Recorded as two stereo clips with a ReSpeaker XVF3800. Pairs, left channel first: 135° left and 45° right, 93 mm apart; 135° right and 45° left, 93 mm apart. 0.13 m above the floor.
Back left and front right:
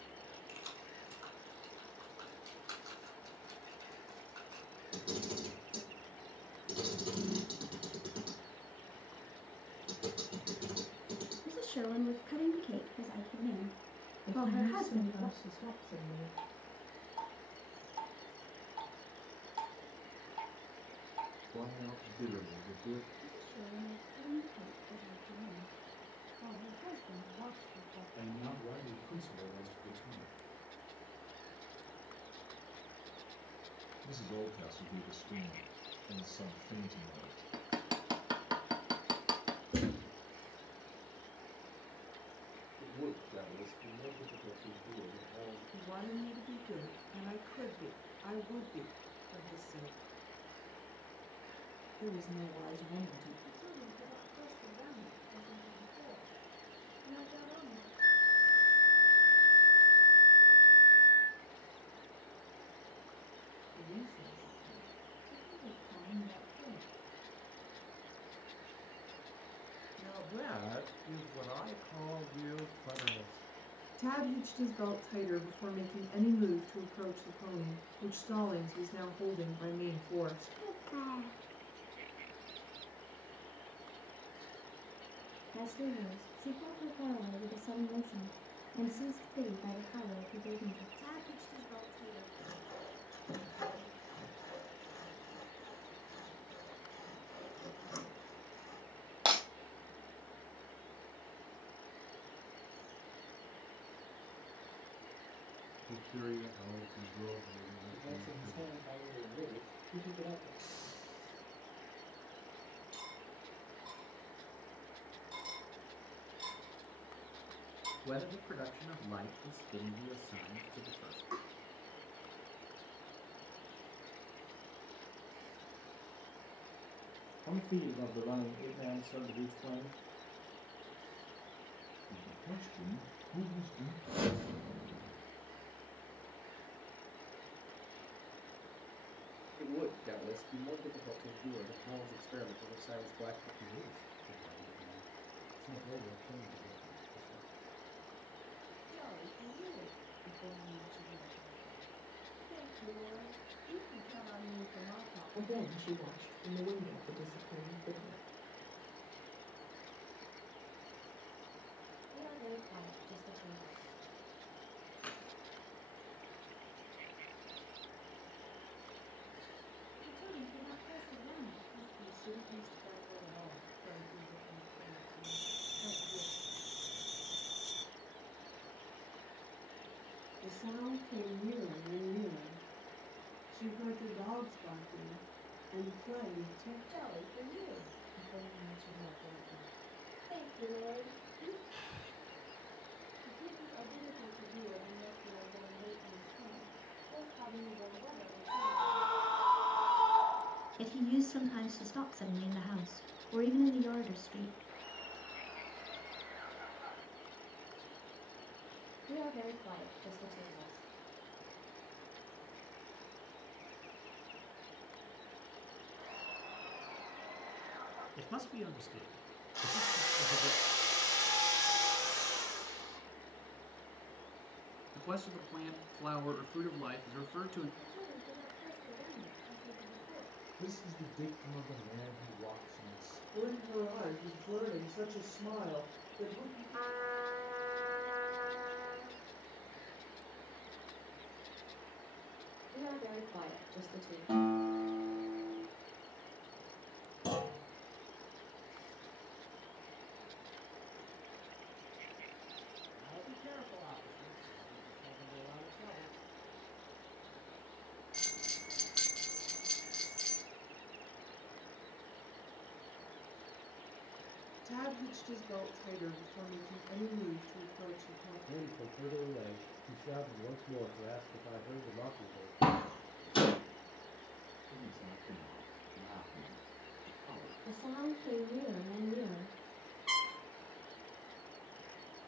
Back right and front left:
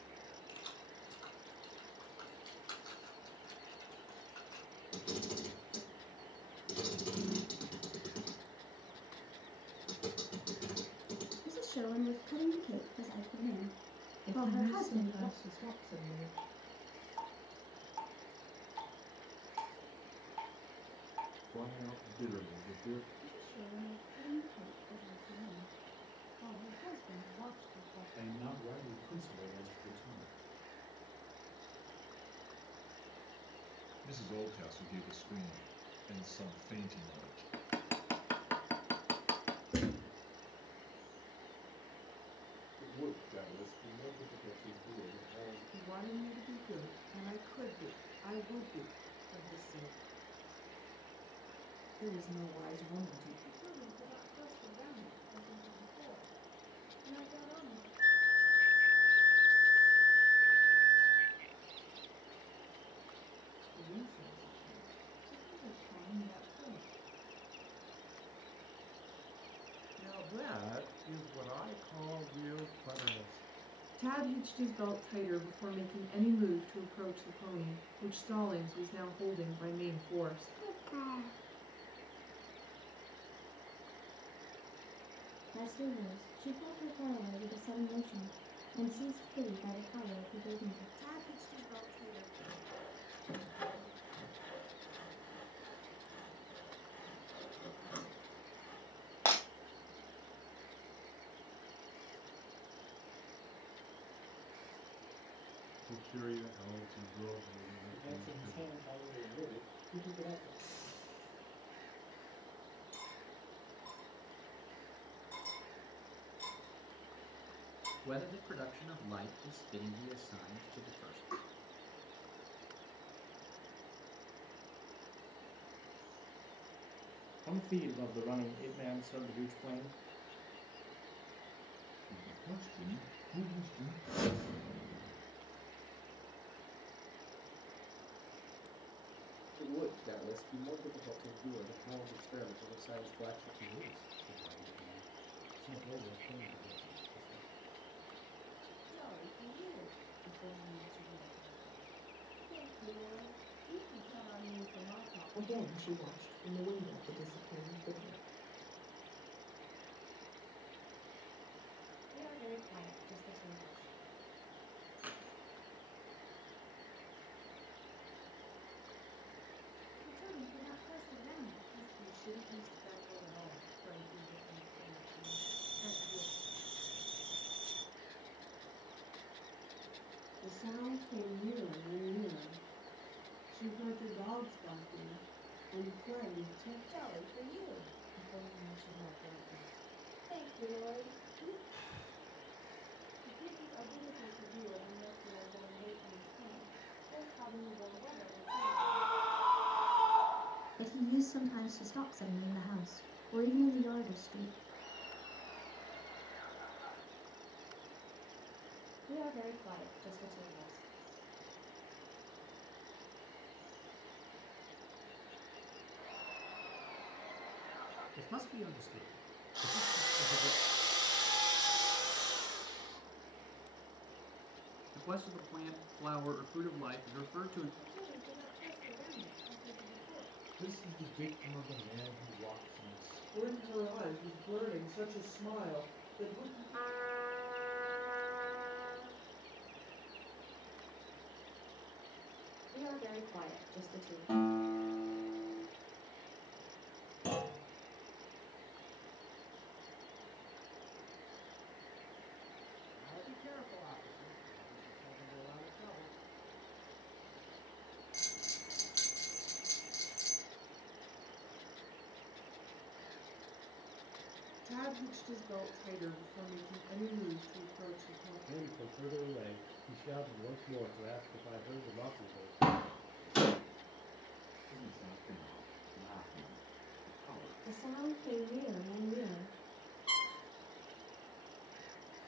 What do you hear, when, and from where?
0.5 s keys jangling: 105° right, 2.5 m; by 4.7 s 90° right, 5 m
4.9 s a camera shutter: 55° right, 5 m
11.4 s a woman speaking: 155° right, 1.8 m
14.3 s a woman speaking: 140° left, 2.5 m
16.4 s dripping: 25° right, 2.5 m
21.5 s a man speaking: 85° right, 5 m
23.2 s a woman speaking: 65° right, 3.5 m
28.1 s a man speaking: 135° left, 3.5 m
34.0 s a man speaking: 145° left, 1.8 m
37.5 s hammering: 75° right, 1.0 m
39.7 s a thud: 40° right, 2.5 m
42.8 s a man speaking: 75° right, 3 m
45.7 s a woman speaking: 45° left, 1.4 m
52.0 s a woman speaking: 145° left, 2 m
53.4 s a woman speaking: 60° right, 5.5 m
58.0 s a flute: 95° left, 0.7 m
63.8 s a woman speaking: 115° left, 1.4 m
70.0 s a man speaking: 90° left, 1.4 m
72.6 s a pop: 135° right, 1.8 m
74.0 s a woman speaking: 105° left, 1.5 m
80.6 s a child speaking: 175° left, 0.7 m
85.5 s a woman speaking: 175° right, 1.7 m
91.0 s a woman speaking: 85° left, 1.8 m
92.4 s sawing: 165° left, 1.1 m
99.2 s breaking glass: 70° right, 1.7 m
105.9 s a man speaking: 70° right, 1.4 m
107.9 s a man speaking: 65° right, 3 m
110.6 s a hiss: 170° left, 2.5 m
112.9 s cutlery clinking: 65° right, 3 m
118.0 s a man speaking: 135° left, 1.3 m
121.3 s tapping: 90° right, 4 m
127.5 s a man speaking: 140° left, 1.9 m
132.1 s a man speaking: 75° left, 3.5 m
134.0 s a whoosh: 50° right, 6 m
139.6 s a man speaking: 120° right, 1.8 m
143.6 s a man speaking: 135° left, 1.5 m
148.9 s a woman speaking: 110° right, 1.7 m
155.3 s a woman speaking: 85° right, 4 m
162.1 s a woman speaking: 55° right, 3.5 m
165.0 s keys jangling: 85° left, 0.8 m
170.1 s a woman speaking: 160° left, 2.5 m
172.0 s a woman speaking: 50° right, 1.6 m
175.2 s a bell: 45° left, 0.8 m
180.4 s a woman speaking: 95° right, 3 m
186.9 s a woman speaking: 50° right, 5 m
191.7 s breathing: 125° right, 1.4 m
193.2 s a woman speaking: 75° right, 5 m
198.5 s a scream: 145° left, 3.5 m
200.8 s a woman speaking: 150° right, 1.3 m
204.7 s laughter: 105° right, 1.6 m
209.1 s a woman speaking: 100° left, 3.5 m
216.0 s laughter: 45° right, 5 m
218.2 s a man speaking: 55° left, 1.4 m
219.5 s a drill: 80° left, 3 m
224.9 s a man speaking: 45° left, 1.0 m
227.8 s a woman speaking: 60° right, 3 m
230.6 s a man speaking: 110° left, 2.5 m
233.3 s a woman speaking: 30° right, 3 m
236.7 s a trumpet: 10° right, 1.1 m
242.7 s a woman speaking: 80° right, 5 m
244.3 s a guitar: 55° right, 4 m
247.2 s a clunk: 155° left, 2 m
253.0 s a man speaking: 75° right, 1.7 m
258.1 s a bell: 150° right, 1.3 m
264.6 s a woman speaking: 95° left, 1.8 m
268.5 s a man speaking: 120° left, 1.9 m
272.6 s a door slam: 140° left, 3 m
274.7 s a man speaking: 85° right, 4.5 m
277.6 s a woman speaking: 70° right, 3.5 m
280.1 s a trumpet: 130° right, 1.6 m